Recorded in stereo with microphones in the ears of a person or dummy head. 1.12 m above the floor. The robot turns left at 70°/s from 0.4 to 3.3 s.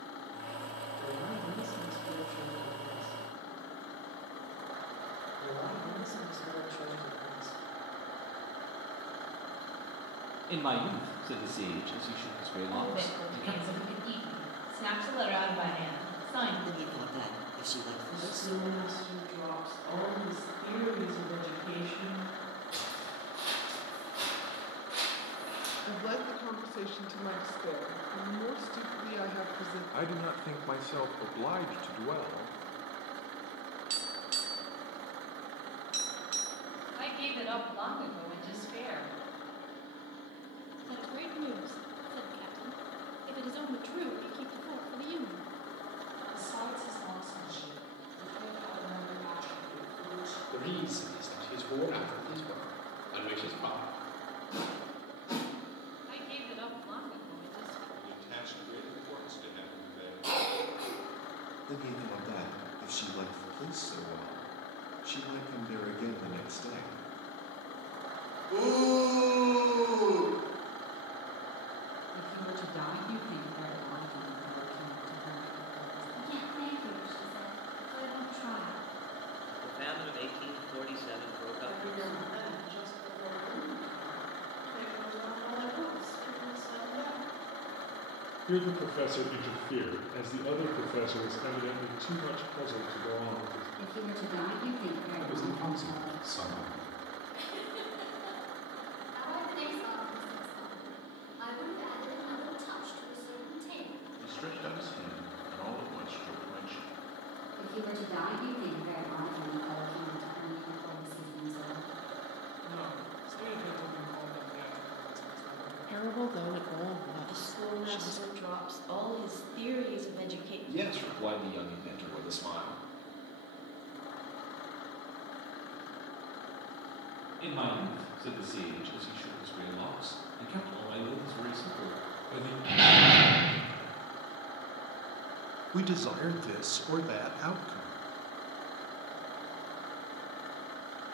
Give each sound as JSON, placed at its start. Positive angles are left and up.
{"t": 1.0, "sound": "a man speaking", "azimuth_deg": -25, "distance_m": 1.8}
{"t": 5.4, "sound": "a man speaking", "side_deg": 60, "distance_m": 1.1}
{"t": 10.5, "sound": "a man speaking", "side_deg": -15, "distance_m": 0.5}
{"t": 12.7, "sound": "a woman speaking", "side_deg": -15, "distance_m": 2.5}
{"t": 16.6, "sound": "a man speaking", "side_deg": -45, "distance_m": 0.8}
{"t": 18.1, "sound": "a woman speaking", "side_deg": -85, "distance_m": 1.5}
{"t": 22.7, "sound": "footsteps", "side_deg": -25, "distance_m": 1.6}
{"t": 25.9, "sound": "a woman speaking", "side_deg": 40, "distance_m": 0.7}
{"t": 29.9, "sound": "a man speaking", "side_deg": 45, "distance_m": 0.5}
{"t": 33.9, "sound": "tapping", "side_deg": -35, "distance_m": 0.7}
{"t": 37.0, "sound": "a woman speaking", "side_deg": 0, "distance_m": 2.5}
{"t": 40.9, "sound": "a woman speaking", "side_deg": -25, "distance_m": 0.6}
{"t": 46.3, "sound": "a woman speaking", "side_deg": -85, "distance_m": 2.5}
{"t": 50.5, "sound": "a man speaking", "side_deg": 55, "distance_m": 1.5}
{"t": 54.5, "sound": "a whoosh", "side_deg": 15, "distance_m": 1.0}
{"t": 56.1, "sound": "a woman speaking", "side_deg": 5, "distance_m": 1.1}
{"t": 58.0, "sound": "a man speaking", "side_deg": -35, "distance_m": 1.0}
{"t": 60.2, "sound": "a cough", "side_deg": -35, "distance_m": 2.0}
{"t": 61.7, "sound": "a man speaking", "side_deg": 55, "distance_m": 0.8}
{"t": 68.5, "sound": "a shout", "side_deg": -65, "distance_m": 1.6}
{"t": 72.1, "sound": "a woman speaking", "side_deg": 70, "distance_m": 0.9}
{"t": 76.2, "sound": "a woman speaking", "side_deg": 30, "distance_m": 1.1}
{"t": 79.5, "sound": "a man speaking", "side_deg": 5, "distance_m": 0.8}
{"t": 81.6, "sound": "a woman speaking", "side_deg": -45, "distance_m": 1.9}
{"t": 88.5, "sound": "a man speaking", "side_deg": 40, "distance_m": 0.6}
{"t": 93.8, "sound": "a woman speaking", "side_deg": -45, "distance_m": 2.5}
{"t": 95.2, "sound": "a man speaking", "side_deg": 0, "distance_m": 1.5}
{"t": 97.3, "sound": "a giggle", "side_deg": -20, "distance_m": 2.5}
{"t": 99.1, "sound": "a woman speaking", "side_deg": -55, "distance_m": 2.5}
{"t": 104.2, "sound": "a man speaking", "side_deg": 5, "distance_m": 0.8}
{"t": 107.6, "sound": "a woman speaking", "side_deg": -60, "distance_m": 2.0}
{"t": 112.7, "sound": "a woman speaking", "side_deg": -85, "distance_m": 1.2}
{"t": 115.9, "sound": "a woman speaking", "side_deg": 35, "distance_m": 0.5}
{"t": 117.3, "sound": "a woman speaking", "side_deg": -65, "distance_m": 0.9}
{"t": 120.7, "sound": "a man speaking", "side_deg": -35, "distance_m": 1.4}
{"t": 127.4, "sound": "a man speaking", "side_deg": -40, "distance_m": 2.0}
{"t": 132.6, "sound": "a door slam", "side_deg": -25, "distance_m": 1.3}
{"t": 135.7, "sound": "a man speaking", "side_deg": -70, "distance_m": 0.6}